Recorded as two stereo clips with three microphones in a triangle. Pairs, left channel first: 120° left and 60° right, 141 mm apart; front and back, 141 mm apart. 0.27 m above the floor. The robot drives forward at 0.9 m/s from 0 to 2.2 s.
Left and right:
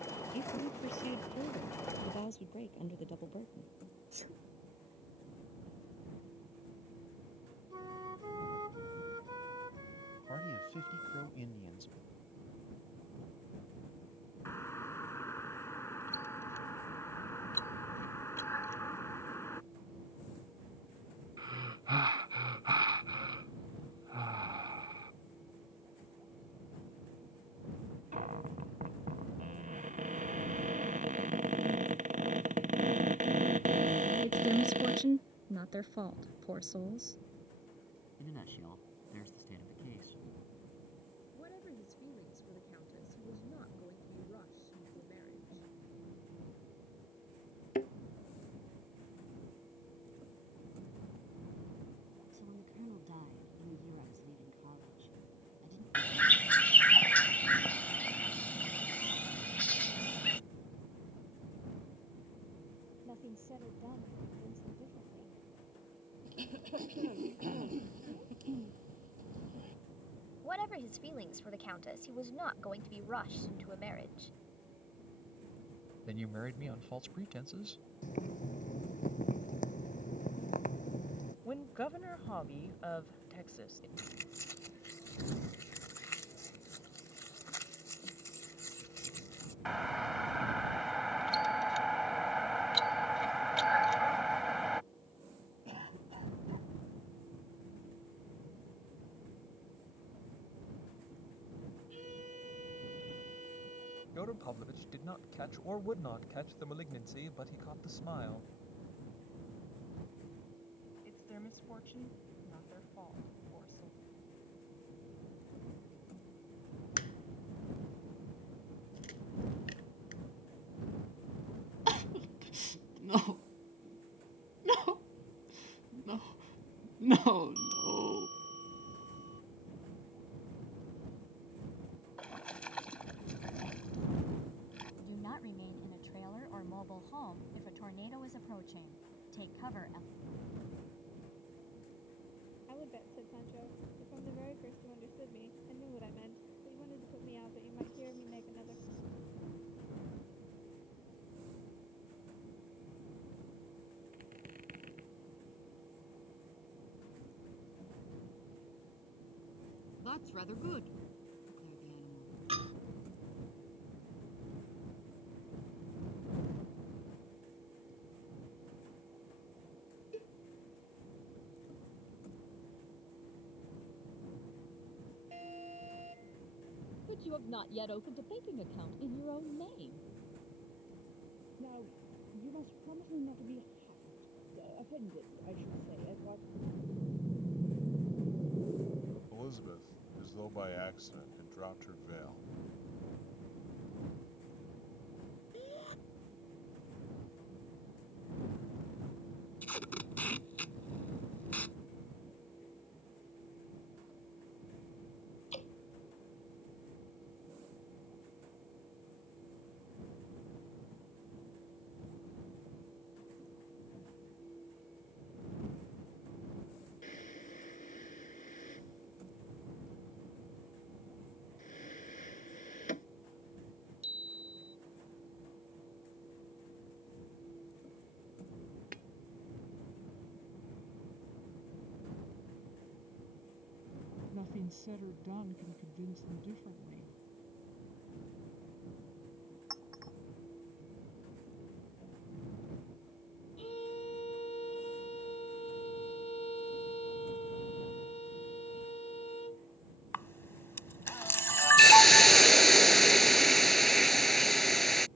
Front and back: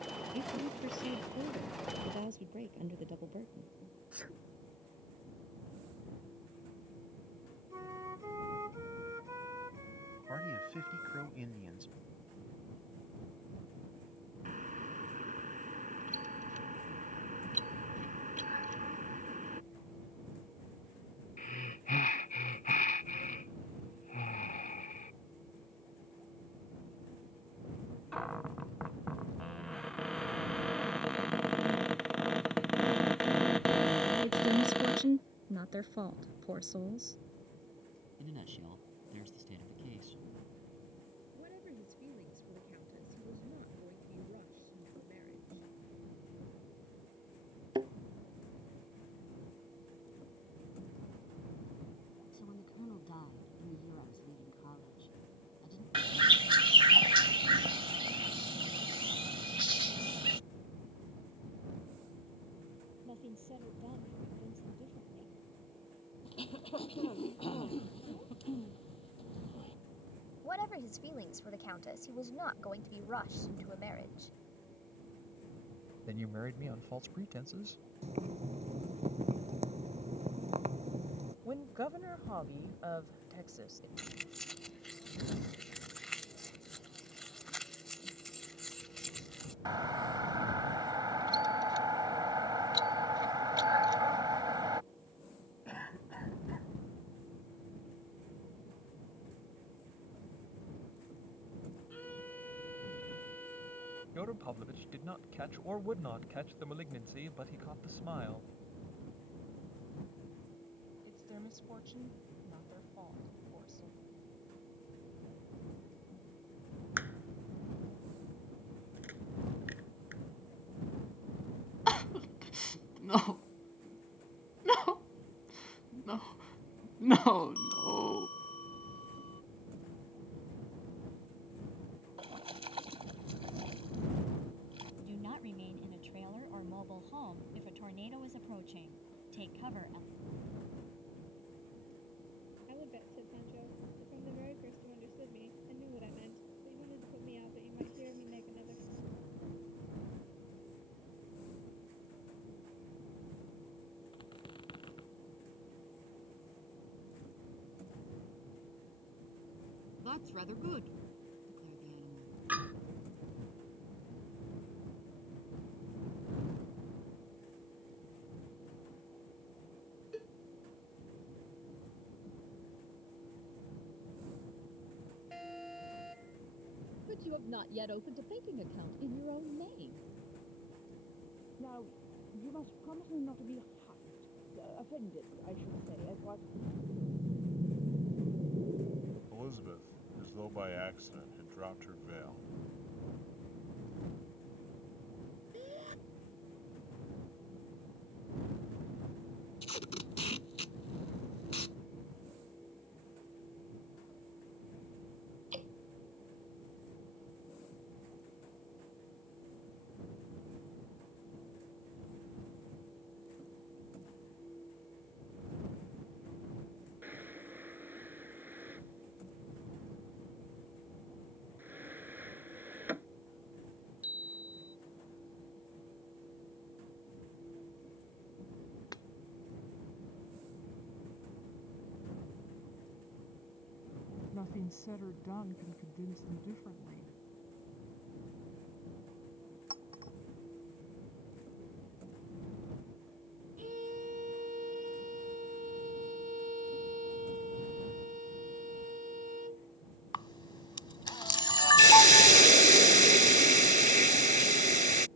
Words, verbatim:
If we proceed further, the vows would break under the double burden. Party of fifty Crow Indians. Not their fault, poor souls. In a nutshell, there's the state of the case. Whatever his feelings for the Countess, he was not going to be rushed into marriage. So when the Colonel died, in the year I was leaving college, I didn't... Nothing said or done to convince him differently. Whatever his feelings for the Countess, he was not going to be rushed into a marriage. Then you married me on false pretenses? When Governor Hobby of Texas... Fyodor Pavlovich did not catch or would not catch the malignancy, but he caught the smile. It's their misfortune, not their fault, poor soul. No. No. No. No, no. Do not remain in a trailer or mobile home if a tornado is approaching. Take cover. I would bet, said Sancho, that from the very first you understood me and knew what I meant, that you wanted to put me out that you might hear me make another. That's rather good, declared the animal. But you have not yet opened a banking account in your own name. Now, you must promise me not to be hurt, uh, offended, I should say, at what... Elizabeth, as though by accident, had dropped her veil. Nothing said or done can convince them differently.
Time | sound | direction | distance
0.3 | a woman speaking | 150° left | ?
4.1 | a sneeze | 100° right | ?
7.7 | a flute | 115° right | ?
10.3 | a man speaking | 100° left | ?
14.4 | a doorbell | 170° right | ?
21.4 | breathing | straight ahead | ?
28.1 | a cupboard door | 85° right | ?
34.2 | a woman speaking | 120° right | ?
38.2 | a man speaking | 170° right | ?
41.4 | a woman speaking | 175° right | ?
47.8 | a thud | 125° left | ?
52.3 | a woman speaking | 50° right | ?
55.9 | a bird | 170° right | ?
63.0 | a woman speaking | 135° right | ?
66.2 | throat clearing | 45° right | ?
70.4 | a woman speaking | 45° left | ?
76.1 | a man speaking | 135° right | ?
78.0 | boiling | 140° left | ?
81.5 | a woman speaking | 175° right | ?
84.0 | keys jangling | 85° left | ?
89.7 | a doorbell | 145° right | ?
95.7 | a cough | 75° right | ?
101.9 | a violin | 75° right | ?
104.2 | a man speaking | 125° left | ?
111.0 | a woman speaking | straight behind | ?
117.0 | a crack | 105° left | ?
121.9 | crying | 80° right | ?
127.6 | a bell | 40° right | ?
132.2 | a splash | 160° right | ?
135.1 | a woman speaking | 175° left | ?
142.7 | a woman speaking | 165° right | ?
147.8 | writing | straight behind | ?
154.1 | a squeak | 55° right | ?
160.0 | a woman speaking | 150° left | ?
162.5 | a clink | 100° right | ?
170.1 | a cowbell | 95° left | ?
175.3 | an alarm | 90° right | ?
177.1 | a woman speaking | 165° left | ?
181.6 | a woman speaking | 75° right | ?
186.5 | breathing | 145° right | ?
189.3 | a man speaking | 130° left | ?
195.5 | a shout | 155° left | ?
199.6 | tape being pulled | 40° left | ?
205.5 | dripping | 155° left | ?
217.0 | a drawer | 105° left | ?
224.0 | a bicycle bell | 100° right | ?
228.9 | breaking glass | 60° right | ?
234.3 | a woman speaking | 70° right | ?
239.7 | a clink | 130° right | ?
243.6 | a violin | 160° left | ?
250.1 | a camera shutter | 50° left | ?
251.8 | a hiss | 155° right | ?